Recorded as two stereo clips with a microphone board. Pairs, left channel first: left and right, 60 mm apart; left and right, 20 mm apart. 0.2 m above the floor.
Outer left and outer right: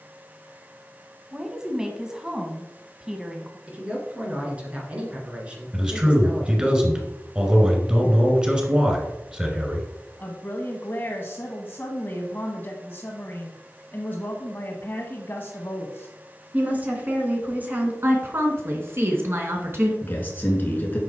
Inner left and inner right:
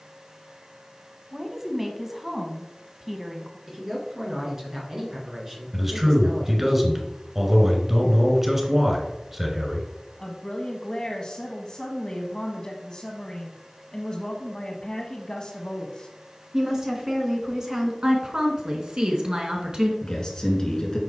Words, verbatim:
Where does he make his home? Peter If you inquired. go before an audience without any preparation, That is people just true, know it. he doesn't. Although I don't know just why, said Harry. A brilliant glare settled suddenly upon the deck of the submarine and was welcomed by a panicky gust of oaths. He must have fairly put his hand. I promptly seized my opportunity. Guests indeed at the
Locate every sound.
1.3 s a woman speaking: 10° right (ahead or behind), 1.1 m
3.7 s a man speaking: 20° right (ahead or behind), 3 m
5.7 s a man speaking: 15° right (ahead or behind), 2.5 m
10.2 s a woman speaking: 35° left (ahead or behind), 1.2 m
16.5 s a woman speaking: 25° right (ahead or behind), 2.5 m
18.0 s a woman speaking: 40° right (ahead or behind), 2.5 m
20.0 s a man speaking: 30° left (ahead or behind), 2.5 m